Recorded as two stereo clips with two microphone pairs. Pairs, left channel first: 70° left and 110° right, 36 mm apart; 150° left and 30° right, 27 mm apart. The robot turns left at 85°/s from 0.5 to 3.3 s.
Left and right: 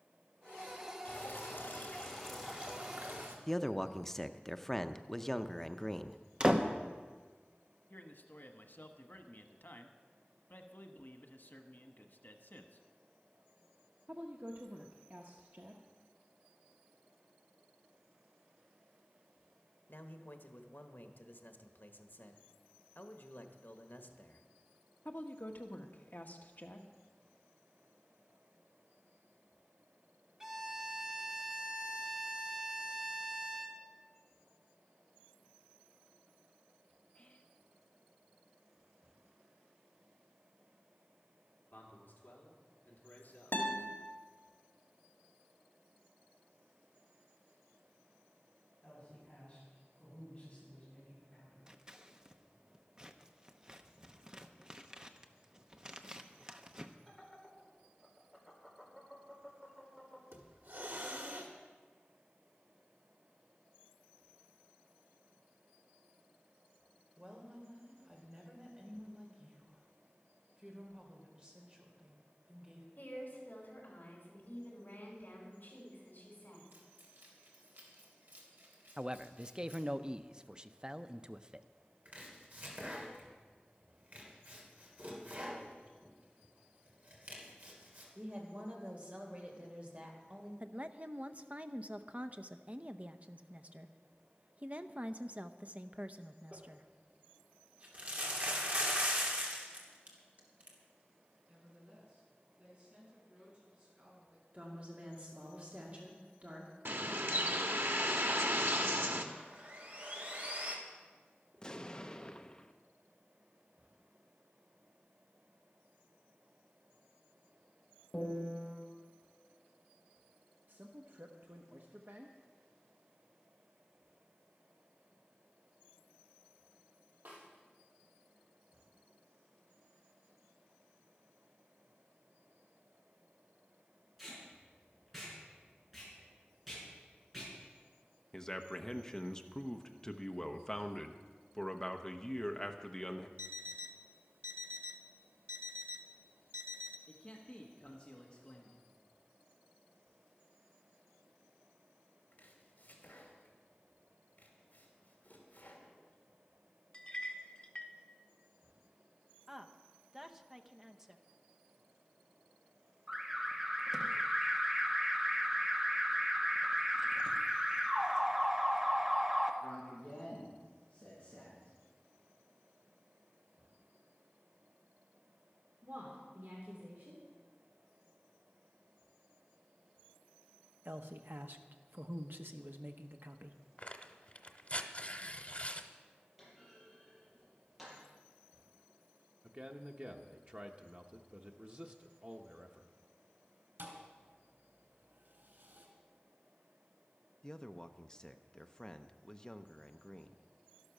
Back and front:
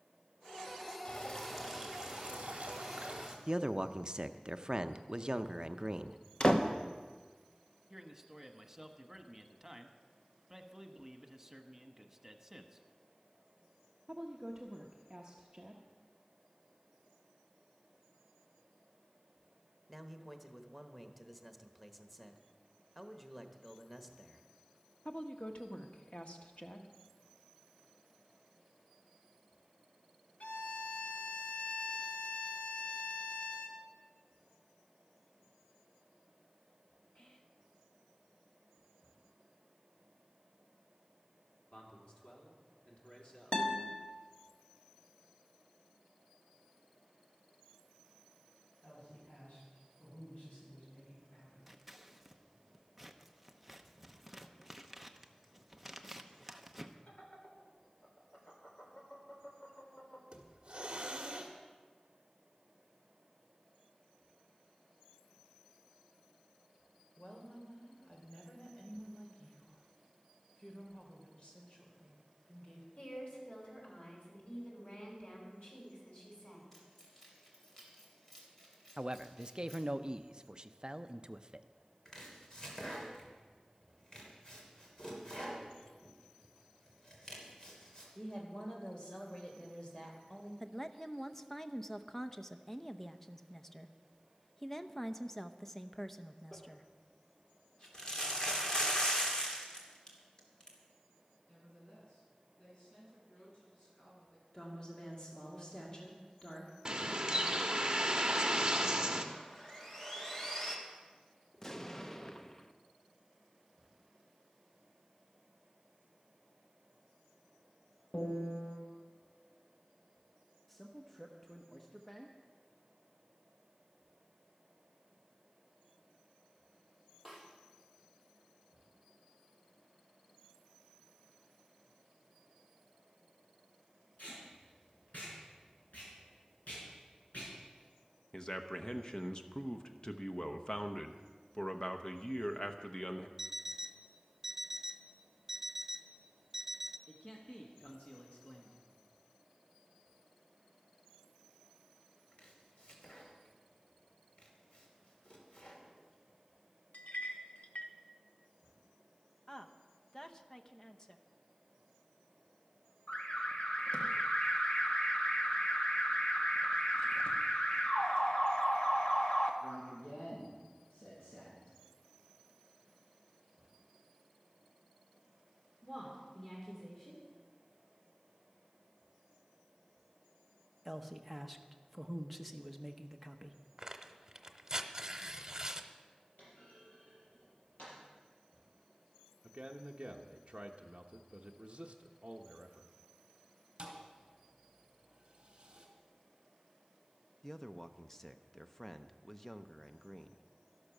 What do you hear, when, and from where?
1.1 s dripping: 95° left, 2 m; by 3.4 s 100° right, 2 m
3.5 s a man speaking: 5° right, 0.5 m
6.4 s a door slam: 165° right, 1.0 m
7.9 s a man speaking: 40° left, 1.1 m
14.1 s a woman speaking: 90° right, 1.1 m
19.9 s a man speaking: 65° left, 1.2 m
25.1 s a woman speaking: 115° left, 1.3 m
30.4 s a violin: straight behind, 1.5 m
37.1 s whispering: 115° left, 1.3 m
41.7 s a man speaking: 110° left, 3 m
43.5 s a guitar: 100° left, 1.7 m
48.8 s a man speaking: 140° left, 7.5 m
51.7 s scissors: 120° right, 0.8 m
57.1 s laughter: 170° left, 3.5 m
60.3 s a hiss: 85° right, 1.7 m
67.2 s a woman speaking: 165° right, 3.5 m
73.0 s a woman speaking: 115° left, 5.5 m
76.7 s keys jangling: 135° right, 3.5 m
79.0 s a man speaking: 60° right, 0.5 m
82.0 s chopping: 150° right, 3 m
88.2 s a woman speaking: 160° right, 3 m
90.6 s a woman speaking: 145° right, 0.7 m
96.5 s crumpling: 155° right, 2.5 m
101.5 s a woman speaking: 160° right, 8 m
104.5 s a woman speaking: 155° right, 2.5 m
106.8 s a bird: 90° right, 1.3 m
109.3 s sawing: 145° right, 1.8 m
111.5 s an explosion: 115° left, 0.6 m
118.1 s a piano: 135° left, 2.5 m
120.7 s a man speaking: 130° right, 1.0 m
127.2 s a snare drum: 130° right, 6.5 m
134.2 s tape being pulled: 165° left, 5.5 m
138.3 s a man speaking: 140° left, 0.9 m
143.4 s an alarm clock: 110° right, 1.1 m
147.1 s a man speaking: 135° left, 1.7 m
152.3 s chopping: 115° left, 2.5 m
156.9 s a clink: 135° left, 1.1 m
159.5 s a woman speaking: 170° right, 0.8 m
163.1 s an alarm: straight behind, 1.3 m
169.6 s a man speaking: 150° left, 7.5 m
175.8 s a woman speaking: 140° right, 2.5 m
180.8 s a man speaking: 125° right, 1.0 m
183.8 s tearing paper: 30° left, 0.9 m
186.4 s a clunk: 170° left, 6.5 m
189.4 s a man speaking: 65° right, 0.9 m
193.8 s a thud: 85° right, 2.5 m
197.4 s a man speaking: 115° left, 0.6 m